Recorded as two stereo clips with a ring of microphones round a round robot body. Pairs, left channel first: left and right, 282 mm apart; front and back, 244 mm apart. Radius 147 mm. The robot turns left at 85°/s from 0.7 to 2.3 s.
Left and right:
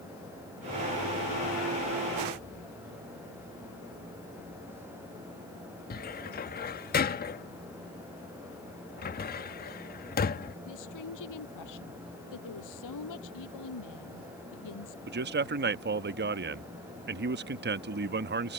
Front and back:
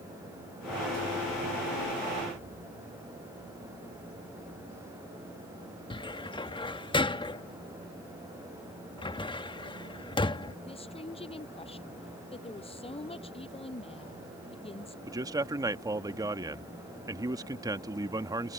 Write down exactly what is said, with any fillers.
Just after nightfall they got in, and he was content to leave unharnessing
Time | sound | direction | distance
5.9 | a cupboard door | 55° left | ?
10.7 | a woman speaking | 65° left | ?
15.1 | a man speaking | 115° right | ?